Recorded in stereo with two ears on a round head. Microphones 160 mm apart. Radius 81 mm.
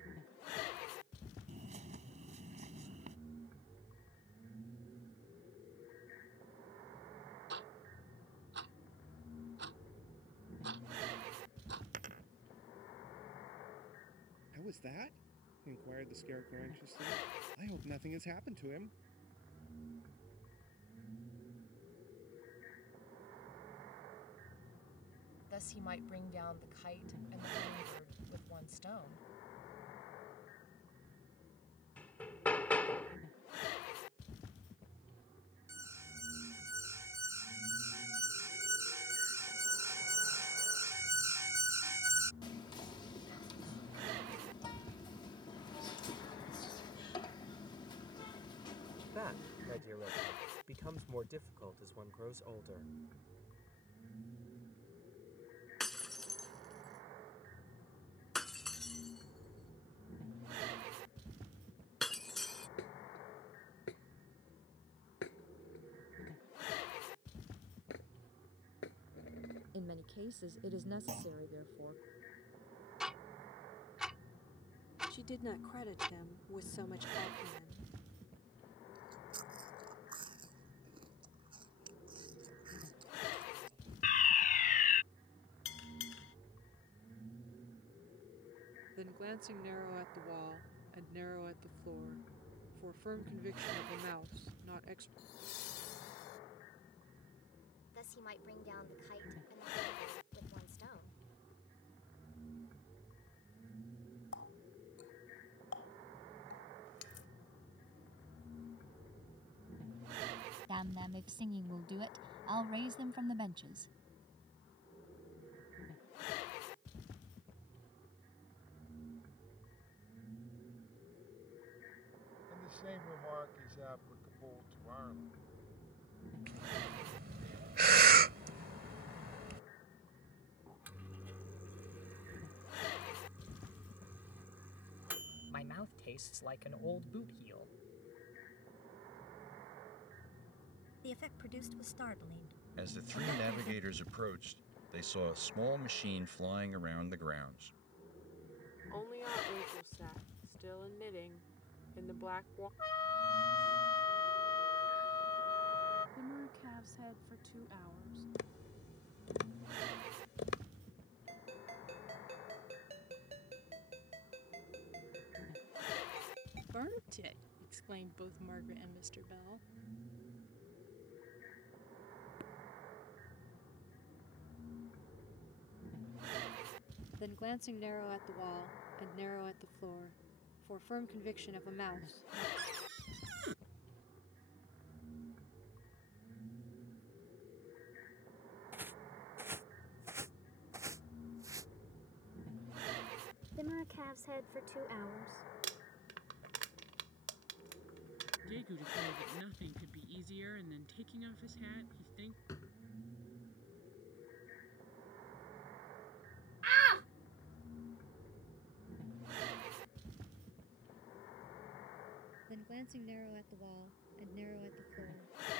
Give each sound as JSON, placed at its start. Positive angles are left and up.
{"t": 1.5, "sound": "a bird", "side_deg": -40}
{"t": 7.5, "sound": "ticking", "side_deg": -70}
{"t": 11.9, "sound": "a dropped coin", "side_deg": -50}
{"t": 14.5, "sound": "a man speaking", "side_deg": -55}
{"t": 25.5, "sound": "a woman speaking", "side_deg": 55}
{"t": 32.0, "sound": "hammering", "side_deg": 10}
{"t": 35.7, "sound": "an alarm", "side_deg": -15}
{"t": 42.4, "sound": "whispering", "side_deg": 25}
{"t": 49.1, "sound": "a man speaking", "side_deg": -15}
{"t": 55.8, "sound": "breaking glass", "side_deg": 0}
{"t": 62.8, "sound": "dishes clattering", "side_deg": 70}
{"t": 69.7, "sound": "a woman speaking", "side_deg": -65}
{"t": 71.1, "sound": "a clunk", "side_deg": -35}
{"t": 73.0, "sound": "ticking", "side_deg": -5}
{"t": 75.1, "sound": "a woman speaking", "side_deg": 25}
{"t": 79.0, "sound": "chewing", "side_deg": -30}
{"t": 84.0, "sound": "a fire alarm", "side_deg": 45}
{"t": 85.7, "sound": "a bell", "side_deg": 75}
{"t": 89.0, "sound": "a woman speaking", "side_deg": -50}
{"t": 95.2, "sound": "laughter", "side_deg": 55}
{"t": 97.9, "sound": "a woman speaking", "side_deg": 60}
{"t": 104.3, "sound": "a running tap", "side_deg": 65}
{"t": 110.7, "sound": "a woman speaking", "side_deg": -25}
{"t": 122.5, "sound": "a man speaking", "side_deg": -10}
{"t": 126.5, "sound": "breathing", "side_deg": -55}
{"t": 130.7, "sound": "a microwave", "side_deg": -10}
{"t": 135.5, "sound": "a man speaking", "side_deg": 65}
{"t": 141.0, "sound": "a woman speaking", "side_deg": 70}
{"t": 142.8, "sound": "a man speaking", "side_deg": -65}
{"t": 148.9, "sound": "a woman speaking", "side_deg": 15}
{"t": 152.8, "sound": "a trumpet", "side_deg": 20}
{"t": 156.2, "sound": "a woman speaking", "side_deg": -25}
{"t": 158.3, "sound": "tapping", "side_deg": 60}
{"t": 161.3, "sound": "a ringtone", "side_deg": -40}
{"t": 166.7, "sound": "a woman speaking", "side_deg": -50}
{"t": 172.4, "sound": "tapping", "side_deg": -30}
{"t": 177.2, "sound": "a woman speaking", "side_deg": 40}
{"t": 182.6, "sound": "a cupboard door", "side_deg": -70}
{"t": 188.7, "sound": "footsteps", "side_deg": -10}
{"t": 193.6, "sound": "a woman speaking", "side_deg": -15}
{"t": 195.6, "sound": "crumpling", "side_deg": -70}
{"t": 198.5, "sound": "a woman speaking", "side_deg": -75}
{"t": 202.5, "sound": "a drawer", "side_deg": 15}
{"t": 206.6, "sound": "a shout", "side_deg": -65}
{"t": 212.5, "sound": "a woman speaking", "side_deg": -50}